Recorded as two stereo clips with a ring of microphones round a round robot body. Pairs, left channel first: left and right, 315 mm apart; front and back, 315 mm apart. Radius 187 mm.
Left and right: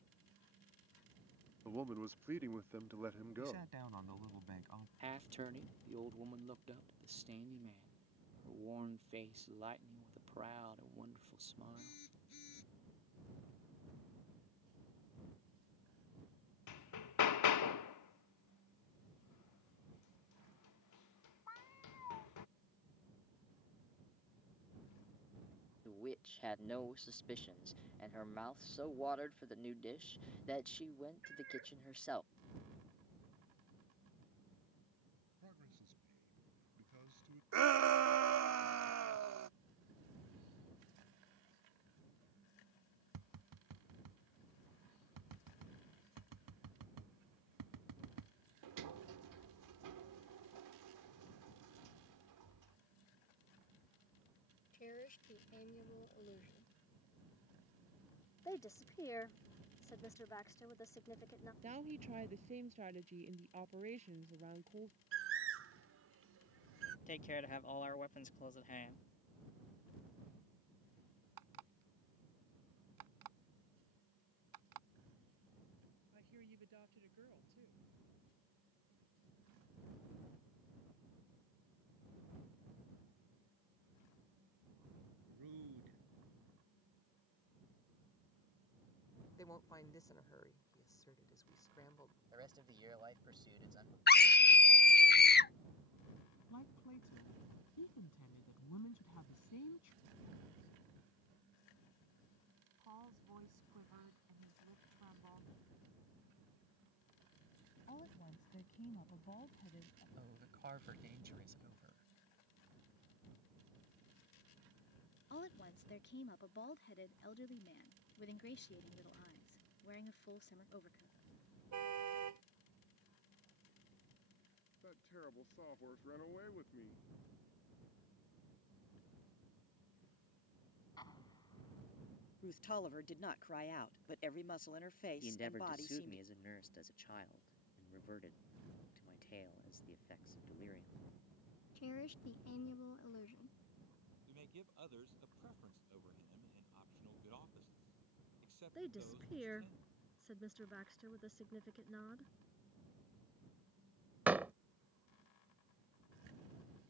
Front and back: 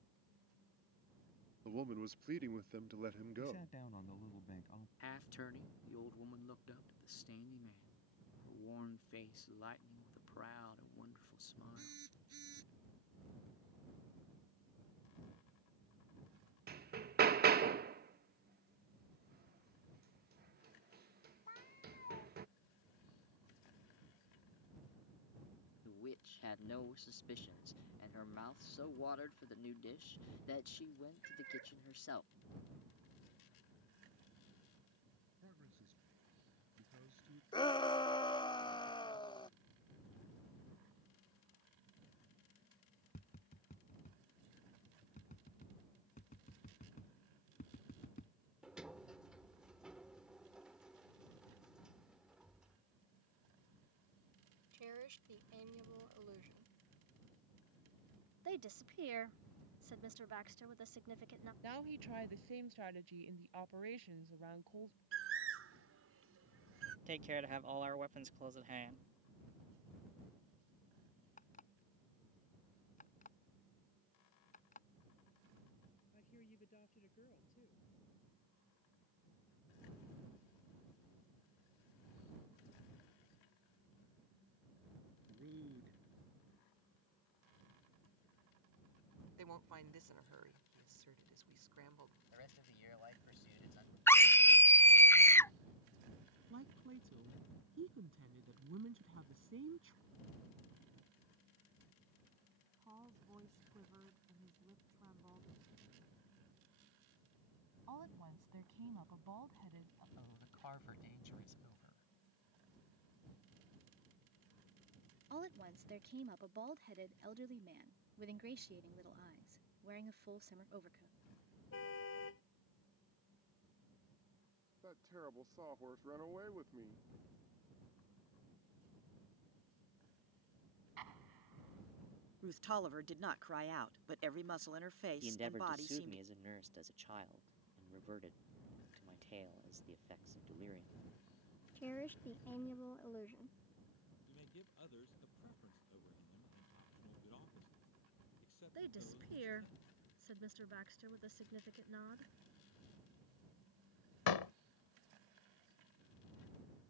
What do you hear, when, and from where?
1.6 s a man speaking: 165° right
3.4 s a man speaking: 70° right
5.0 s a man speaking: 25° right
11.8 s a phone buzzing: 135° left
16.7 s hammering: 120° left
21.5 s a cat meowing: 65° left
25.9 s a man speaking: 5° left
31.2 s a cat meowing: 150° right
35.4 s a man speaking: 125° right
37.5 s a shout: 75° right
43.1 s tapping: 70° right
48.6 s a sliding door: 95° right
54.7 s a woman speaking: 155° left
58.5 s a woman speaking: 170° left
61.6 s a woman speaking: 160° right
65.1 s a bird: 135° right
67.1 s a man speaking: 135° left
71.4 s an alarm clock: 70° right
76.1 s a woman speaking: 70° right
85.3 s a man speaking: 120° right
89.4 s a woman speaking: 170° left
92.3 s a man speaking: 15° right
94.1 s a scream: 75° left
96.5 s a woman speaking: 130° left
102.8 s a woman speaking: 100° right
107.9 s a woman speaking: 160° left
110.2 s a woman speaking: 30° right
115.3 s a woman speaking: 135° left
121.7 s a car horn: 55° right
124.8 s a man speaking: 110° left
131.0 s an explosion: 170° left
132.4 s a man speaking: 145° left
135.2 s a man speaking: 125° left
141.8 s a woman speaking: 80° left
144.3 s a man speaking: 55° right
148.8 s a woman speaking: straight behind
154.3 s a door slam: 5° right